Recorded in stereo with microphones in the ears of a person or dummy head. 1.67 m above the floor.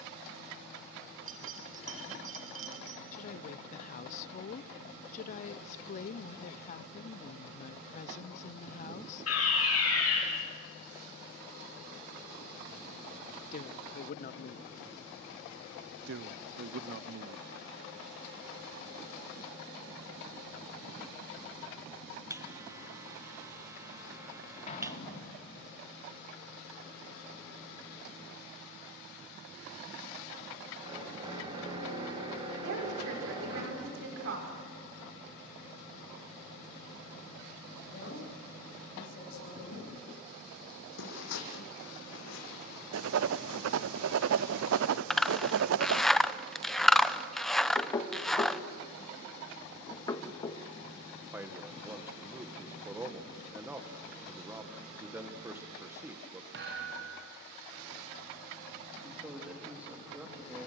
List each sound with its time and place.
1.3 s keys jangling: 45° right (ahead or behind), 1.0 m
3.1 s a woman speaking: 45° left (ahead or behind), 0.6 m
9.3 s a fire alarm: 85° left, 9.5 m
13.5 s a man speaking: 50° left (ahead or behind), 0.9 m
16.1 s a man speaking: 65° right (ahead or behind), 0.8 m
22.3 s a buzzer: 20° right (ahead or behind), 0.7 m
24.7 s an explosion: 40° left (ahead or behind), 4 m
30.8 s a drill: 30° right (ahead or behind), 5 m
32.6 s a woman speaking: 75° right (ahead or behind), 6 m
37.9 s a woman speaking: 55° left (ahead or behind), 9.5 m
40.6 s footsteps: 70° left (ahead or behind), 4.5 m; by 42.8 s 75° left (ahead or behind), 7.5 m
42.9 s writing: 80° right, 0.5 m
45.1 s a zipper: 5° left (ahead or behind), 0.7 m
47.8 s knocking: 15° left (ahead or behind), 1.3 m
51.3 s a man speaking: 15° right (ahead or behind), 1.8 m
56.5 s a thud: 60° right (ahead or behind), 6.5 m
59.0 s a man speaking: 10° right (ahead or behind), 3 m